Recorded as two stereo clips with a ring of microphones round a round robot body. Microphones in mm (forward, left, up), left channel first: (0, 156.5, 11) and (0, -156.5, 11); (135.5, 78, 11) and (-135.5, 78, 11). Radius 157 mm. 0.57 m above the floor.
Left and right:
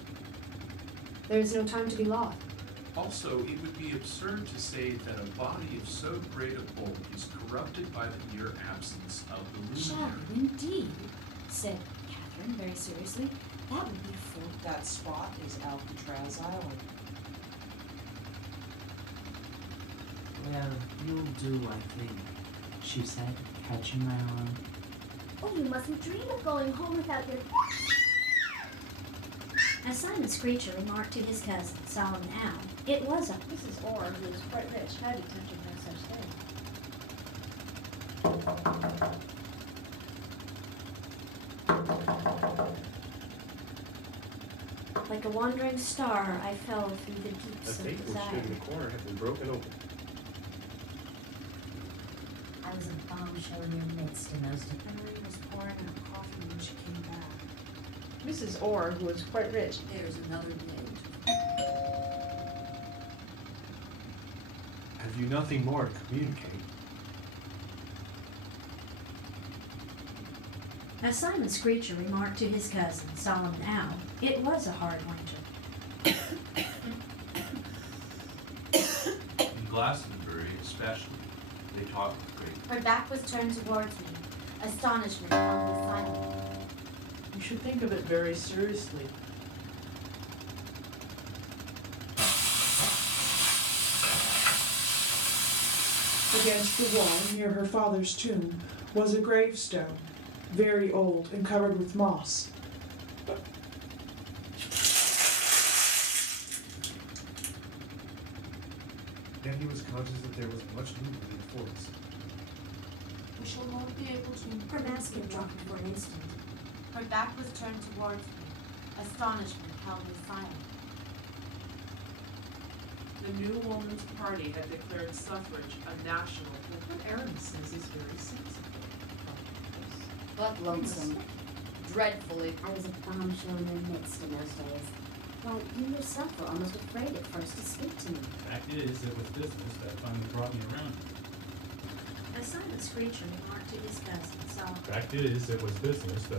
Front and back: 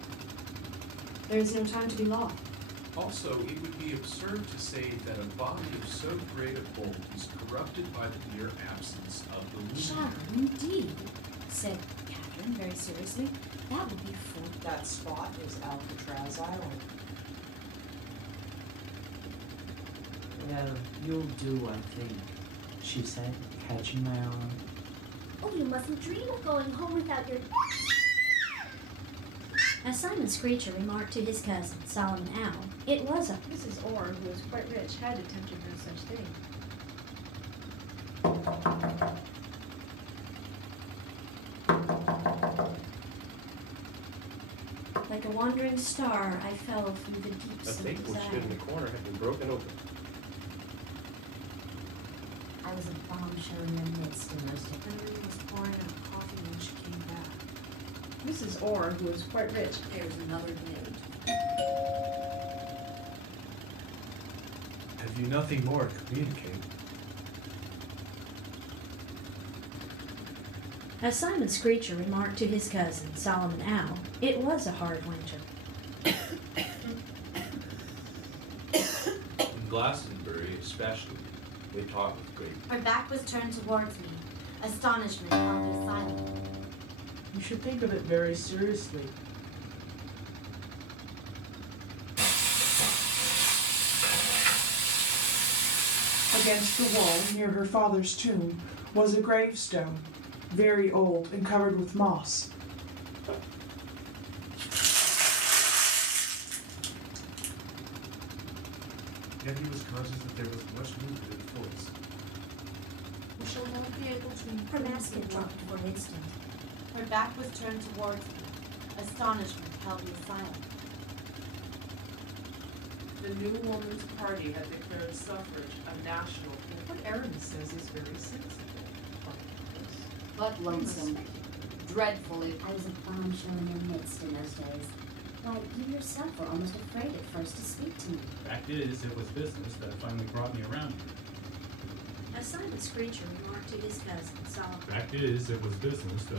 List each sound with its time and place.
1.3 s a woman speaking: 10° right, 0.7 m
3.0 s a man speaking: 130° right, 1.1 m
9.8 s a woman speaking: 35° left, 0.6 m
14.6 s a woman speaking: 75° right, 1.2 m
20.4 s a woman speaking: 105° left, 1.2 m
25.4 s a woman speaking: 155° left, 0.6 m
27.5 s a baby crying: 90° left, 0.8 m
29.8 s a woman speaking: 130° left, 0.7 m
33.5 s a woman speaking: 155° left, 0.8 m
38.2 s knocking: 45° left, 0.5 m
45.1 s a woman speaking: 15° left, 0.7 m
47.6 s a man speaking: straight behind, 1.6 m
52.6 s a woman speaking: 170° left, 1.9 m
54.8 s a woman speaking: 145° left, 1.2 m
58.2 s a woman speaking: 5° left, 0.7 m
59.9 s a woman speaking: 165° left, 1.6 m
61.3 s a doorbell: 10° left, 1.8 m
65.0 s a man speaking: 175° left, 0.7 m
71.0 s a woman speaking: 85° left, 0.8 m
76.0 s a cough: 95° right, 0.8 m
79.5 s a man speaking: 115° left, 1.2 m
82.7 s a woman speaking: 15° left, 1.2 m
85.3 s a guitar: 5° right, 0.9 m
87.3 s a woman speaking: 160° right, 1.6 m
92.2 s frying: 150° left, 1.6 m
96.3 s a woman speaking: 25° left, 0.8 m
103.3 s crumpling: 155° right, 0.9 m
109.4 s a man speaking: 175° left, 1.8 m
113.4 s a woman speaking: 105° left, 1.1 m
114.7 s a woman speaking: 175° right, 1.2 m
116.9 s a woman speaking: 115° left, 1.0 m
123.2 s a woman speaking: 125° right, 1.5 m
126.9 s a woman speaking: 95° left, 1.5 m
130.4 s a woman speaking: 130° right, 0.9 m
132.6 s a woman speaking: 175° left, 1.5 m
138.4 s a man speaking: 40° left, 1.3 m
142.3 s a woman speaking: 155° left, 1.3 m
144.9 s a man speaking: straight behind, 2.0 m